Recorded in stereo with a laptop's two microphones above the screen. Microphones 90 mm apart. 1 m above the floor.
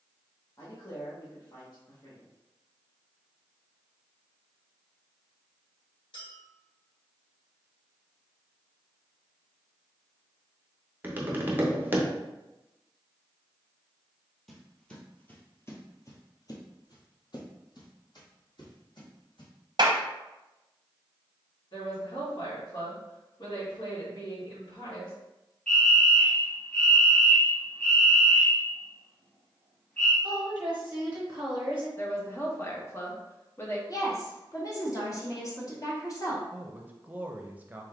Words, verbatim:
I declare we could fight a frigate. There was the Hellfire Club, where they played at being impious. Oh, dress suit and colors. There was the Hellfire Club, where they... Yes, but Missus Darcy may have slipped it back herself. Oh, it's glorious, Gal.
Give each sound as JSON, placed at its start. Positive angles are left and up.
{"t": 0.6, "sound": "a man speaking", "side_deg": 50, "distance_m": 1.1}
{"t": 6.1, "sound": "a clink", "side_deg": 60, "distance_m": 1.9}
{"t": 11.0, "sound": "tapping", "side_deg": -25, "distance_m": 0.7}
{"t": 14.5, "sound": "footsteps", "side_deg": 0, "distance_m": 1.3}
{"t": 19.8, "sound": "a clap", "side_deg": -50, "distance_m": 0.7}
{"t": 21.7, "sound": "a woman speaking", "side_deg": 80, "distance_m": 2.0}
{"t": 25.7, "sound": "a fire alarm", "side_deg": 10, "distance_m": 1.5}
{"t": 30.2, "sound": "a woman speaking", "side_deg": -25, "distance_m": 0.9}
{"t": 32.0, "sound": "a woman speaking", "side_deg": 30, "distance_m": 0.8}
{"t": 33.9, "sound": "a woman speaking", "side_deg": 40, "distance_m": 1.9}
{"t": 36.5, "sound": "a man speaking", "side_deg": -20, "distance_m": 0.8}